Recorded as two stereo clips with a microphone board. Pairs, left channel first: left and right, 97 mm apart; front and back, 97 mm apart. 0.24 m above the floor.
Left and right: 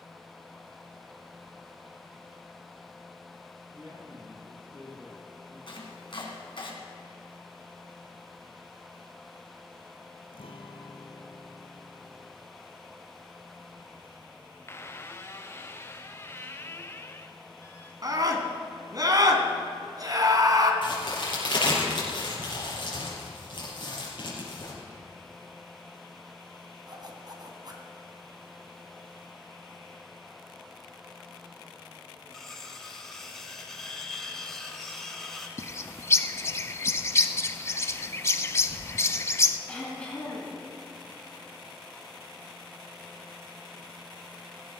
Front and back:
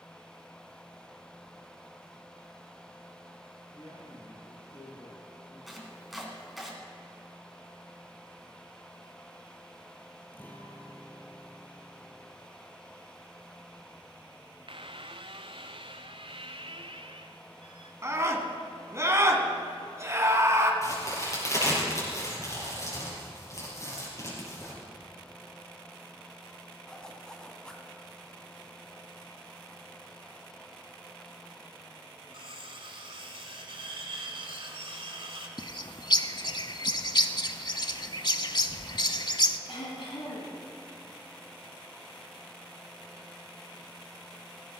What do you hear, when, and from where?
3.7 s a man speaking: 25° right, 6 m
5.7 s chopping: 90° left, 2.5 m
10.3 s a guitar: 70° left, 1.3 m
14.7 s a squeak: 155° left, 1.1 m
18.0 s a scream: 125° right, 2 m
20.8 s a crack: 55° left, 5 m
26.9 s a zipper: 80° right, 1.8 m
32.3 s cutlery clinking: 175° left, 1.3 m
35.6 s a bird: 30° left, 0.6 m
39.7 s throat clearing: 10° left, 3 m